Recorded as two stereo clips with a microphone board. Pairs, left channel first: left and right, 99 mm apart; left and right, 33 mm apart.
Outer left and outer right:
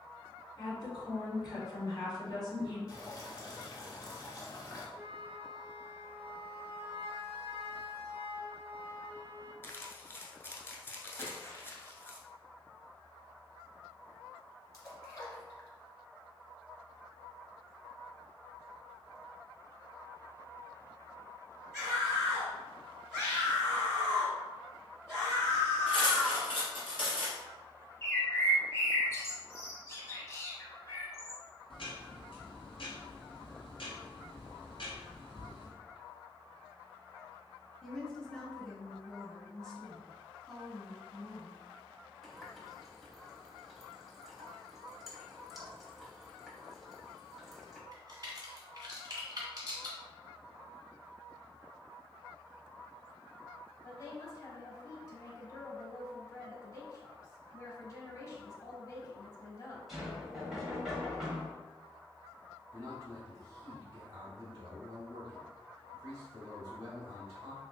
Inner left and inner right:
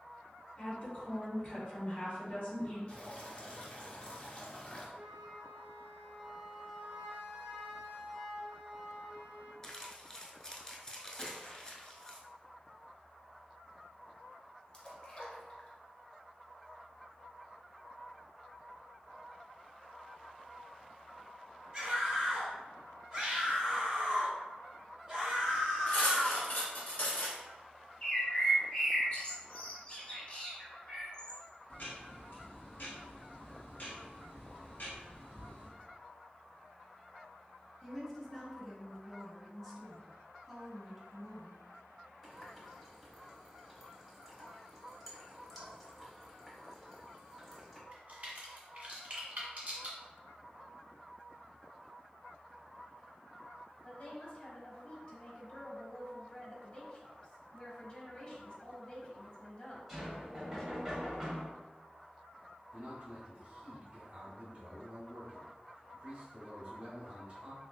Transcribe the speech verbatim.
Add the corn cut from half a dozen equal. He rinsed his mouth again with water and stood, calling out for more. But they must have enough wheat to make a durable loaf of bread at the bake shops, where for generations all the baking has been done. We're not letting the heat get out of the dough while working. Grease the loaves well on top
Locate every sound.
0.6 s a woman speaking: 45° left (ahead or behind), 1.9 m
2.9 s dripping: 40° left (ahead or behind), 0.9 m
5.0 s a flute: 20° right (ahead or behind), 1.0 m
9.6 s crumpling: 25° left (ahead or behind), 0.7 m
11.2 s a splash: 30° left (ahead or behind), 0.8 m
14.7 s a splash: 35° left (ahead or behind), 1.5 m
21.7 s a scream: 5° right (ahead or behind), 1.2 m
25.9 s cutlery clinking: 65° left (ahead or behind), 1.7 m
28.0 s a bird: 30° left (ahead or behind), 1.0 m
31.7 s ticking: 65° left (ahead or behind), 1.4 m
37.8 s a woman speaking: 5° left (ahead or behind), 1.4 m
42.2 s a running tap: centre (ahead or behind), 0.9 m
47.9 s a crack: 40° right (ahead or behind), 1.7 m
53.8 s a woman speaking: 35° left (ahead or behind), 1.1 m
59.9 s knocking: centre (ahead or behind), 1.2 m
62.7 s a man speaking: 25° right (ahead or behind), 1.5 m